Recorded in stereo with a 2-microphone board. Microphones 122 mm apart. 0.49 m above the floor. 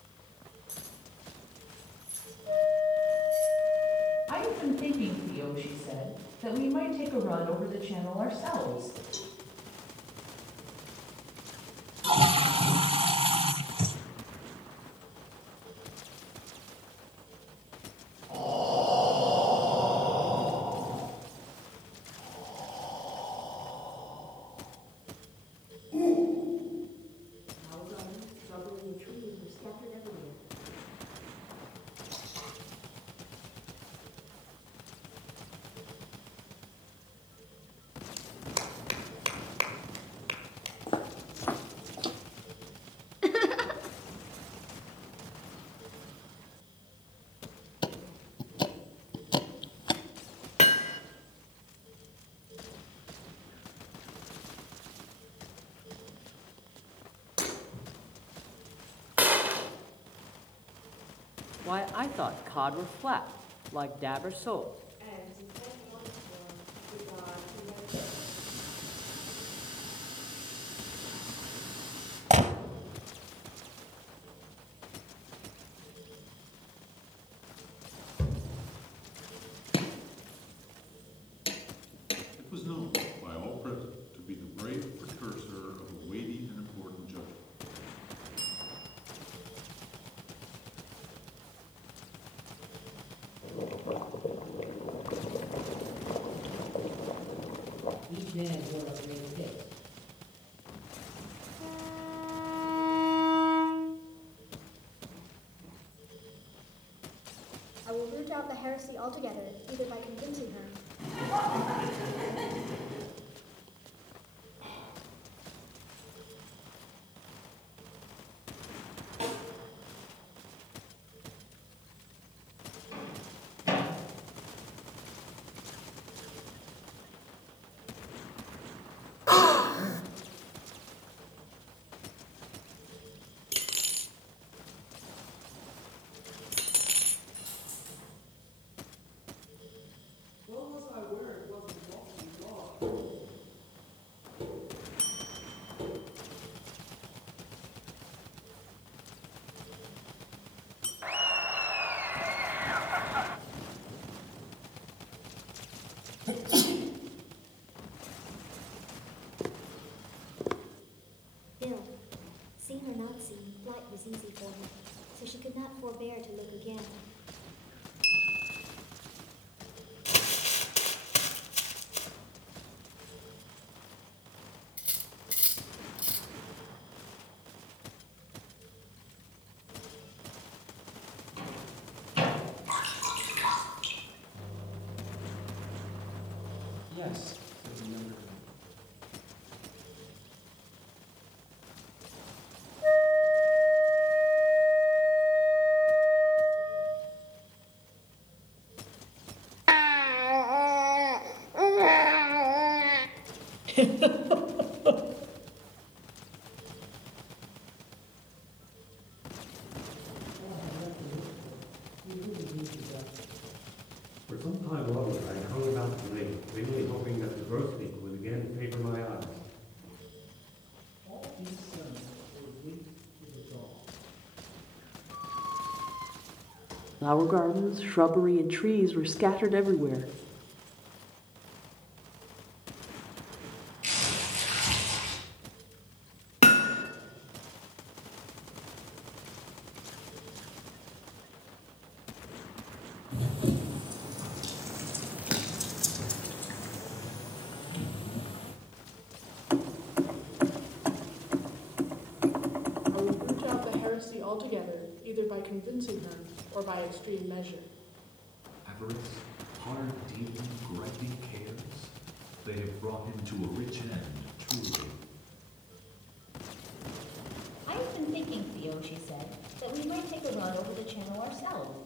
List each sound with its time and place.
0.7 s keys jangling: 80° right, 8.5 m; by 3.5 s 85° right, 10 m
2.5 s a flute: 55° right (ahead or behind), 2.5 m
4.3 s a woman speaking: 5° left (ahead or behind), 4.5 m
9.1 s a cowbell: 30° left (ahead or behind), 2.5 m
12.0 s a toilet flushing: 50° right (ahead or behind), 0.5 m
18.3 s breathing: 35° right (ahead or behind), 5.5 m
22.2 s breathing: 35° left (ahead or behind), 3 m
25.9 s a shout: 10° left (ahead or behind), 2.5 m
27.6 s a woman speaking: 20° right (ahead or behind), 5.5 m
32.1 s tape being pulled: 65° right (ahead or behind), 9.5 m
38.2 s a clap: 50° right (ahead or behind), 1.8 m
40.9 s footsteps: 45° left (ahead or behind), 1.6 m; by 42.2 s 55° right (ahead or behind), 0.9 m
43.2 s laughter: 5° right (ahead or behind), 0.7 m
47.8 s ticking: 40° left (ahead or behind), 0.6 m
50.6 s hammering: 65° left (ahead or behind), 1.1 m
57.4 s breaking glass: 40° right (ahead or behind), 9.5 m
59.2 s a gunshot: 15° right (ahead or behind), 1.2 m
61.6 s a man speaking: 15° right (ahead or behind), 0.9 m
65.0 s a woman speaking: 55° right (ahead or behind), 9 m
67.9 s a running tap: 40° right (ahead or behind), 4.5 m
72.3 s a gunshot: 70° right (ahead or behind), 0.9 m
78.2 s a thud: centre (ahead or behind), 6 m
79.7 s chopping: 50° left (ahead or behind), 2 m
82.4 s a man speaking: 5° left (ahead or behind), 4 m
88.4 s a bell: 35° right (ahead or behind), 6.5 m
93.4 s boiling: 65° left (ahead or behind), 1.0 m
98.1 s a man speaking: 80° right, 9 m
101.6 s a violin: 35° right (ahead or behind), 7 m
107.8 s a woman speaking: 30° right (ahead or behind), 2 m
111.0 s laughter: 5° right (ahead or behind), 4 m
114.6 s whispering: 70° right (ahead or behind), 4.5 m
119.2 s a snare drum: 65° right (ahead or behind), 3.5 m
122.9 s a microwave: 30° right (ahead or behind), 7 m
129.3 s a gasp: 25° left (ahead or behind), 0.7 m
133.5 s cutlery clinking: 55° right (ahead or behind), 0.7 m
137.3 s a dropped coin: 45° right (ahead or behind), 7.5 m
140.5 s a woman speaking: 50° right (ahead or behind), 6.5 m
142.8 s tapping: 50° right (ahead or behind), 1.3 m
145.0 s a bell: 10° left (ahead or behind), 2.5 m
151.0 s laughter: 15° right (ahead or behind), 0.7 m
156.3 s a sneeze: 35° right (ahead or behind), 2.5 m
159.4 s tapping: 5° right (ahead or behind), 0.6 m
161.6 s a woman speaking: 60° right (ahead or behind), 1.4 m
168.0 s a clink: 70° left (ahead or behind), 1.5 m
170.1 s crumpling: 65° left (ahead or behind), 1.5 m
174.8 s cutlery clinking: 10° right (ahead or behind), 1.4 m
181.4 s a microwave: 50° right (ahead or behind), 5 m
182.7 s dripping: 65° right (ahead or behind), 7 m
184.3 s a microwave: 70° right (ahead or behind), 2.5 m
186.9 s a man speaking: 40° right (ahead or behind), 3.5 m
192.8 s a flute: 15° right (ahead or behind), 2 m
199.7 s a baby crying: 30° right (ahead or behind), 0.5 m
203.7 s a giggle: 60° right (ahead or behind), 1.1 m
210.4 s a man speaking: 60° right (ahead or behind), 6.5 m
214.3 s a man speaking: 15° right (ahead or behind), 6 m
221.1 s a man speaking: 75° right (ahead or behind), 9.5 m
225.1 s a squeak: 30° right (ahead or behind), 1.0 m
227.0 s a woman speaking: 10° right (ahead or behind), 0.9 m
233.8 s crumpling: 85° right, 6.5 m
236.4 s hammering: 65° left (ahead or behind), 2.5 m
243.1 s running footsteps: 45° right (ahead or behind), 2.5 m; by 248.6 s 50° left (ahead or behind), 2.5 m
249.5 s keys jangling: 15° right (ahead or behind), 0.6 m
252.9 s a woman speaking: 45° right (ahead or behind), 2 m
258.6 s a man speaking: 35° right (ahead or behind), 4 m
264.5 s tape being pulled: 45° left (ahead or behind), 0.9 m
267.7 s a woman speaking: 55° left (ahead or behind), 2 m